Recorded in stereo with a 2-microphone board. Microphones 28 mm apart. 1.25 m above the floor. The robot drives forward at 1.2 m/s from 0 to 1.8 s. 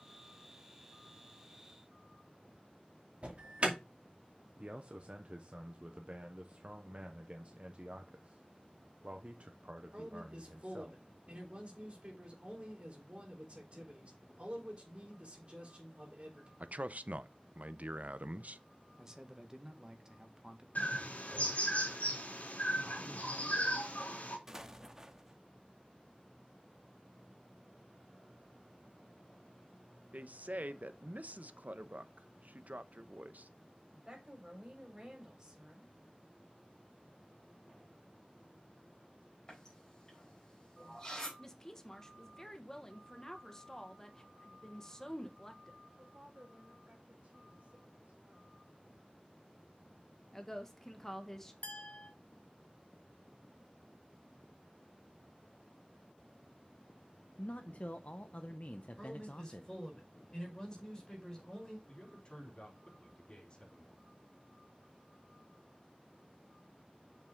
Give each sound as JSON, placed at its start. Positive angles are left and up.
{"t": 3.2, "sound": "an alarm", "side_deg": -45, "distance_m": 2.5}
{"t": 4.6, "sound": "a man speaking", "side_deg": -45, "distance_m": 0.8}
{"t": 9.9, "sound": "a man speaking", "side_deg": -45, "distance_m": 4.5}
{"t": 16.6, "sound": "a man speaking", "side_deg": -60, "distance_m": 0.6}
{"t": 19.0, "sound": "a man speaking", "side_deg": -25, "distance_m": 1.4}
{"t": 20.8, "sound": "a bird", "side_deg": 65, "distance_m": 2.5}
{"t": 24.5, "sound": "an explosion", "side_deg": -20, "distance_m": 0.8}
{"t": 30.1, "sound": "a woman speaking", "side_deg": -70, "distance_m": 0.7}
{"t": 33.9, "sound": "a woman speaking", "side_deg": -25, "distance_m": 4.5}
{"t": 39.5, "sound": "a running tap", "side_deg": 20, "distance_m": 4.5}
{"t": 41.4, "sound": "a woman speaking", "side_deg": 20, "distance_m": 1.2}
{"t": 46.0, "sound": "a woman speaking", "side_deg": -60, "distance_m": 2.5}
{"t": 50.3, "sound": "a woman speaking", "side_deg": 10, "distance_m": 0.9}
{"t": 51.6, "sound": "a clink", "side_deg": 65, "distance_m": 1.4}
{"t": 57.4, "sound": "a man speaking", "side_deg": 55, "distance_m": 0.6}
{"t": 59.0, "sound": "a man speaking", "side_deg": 20, "distance_m": 5.0}
{"t": 61.9, "sound": "a man speaking", "side_deg": 30, "distance_m": 4.5}